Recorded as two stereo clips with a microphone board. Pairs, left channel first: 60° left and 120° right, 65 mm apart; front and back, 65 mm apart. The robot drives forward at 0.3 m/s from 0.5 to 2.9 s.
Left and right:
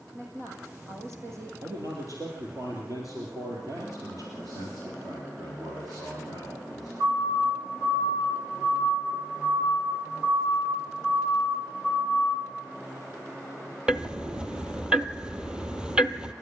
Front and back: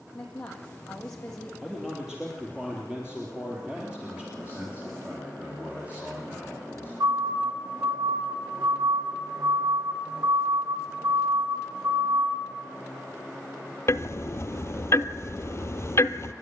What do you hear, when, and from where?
0.1 s a woman speaking: 75° right, 4.5 m; by 1.5 s 80° right, 4.5 m
1.6 s a man speaking: 100° right, 4 m; by 4.2 s 105° right, 4 m
4.3 s a man speaking: 110° right, 7 m
7.0 s a siren: 175° left, 9.5 m; by 12.4 s 175° right, 5.5 m
13.9 s ticking: 45° right, 0.6 m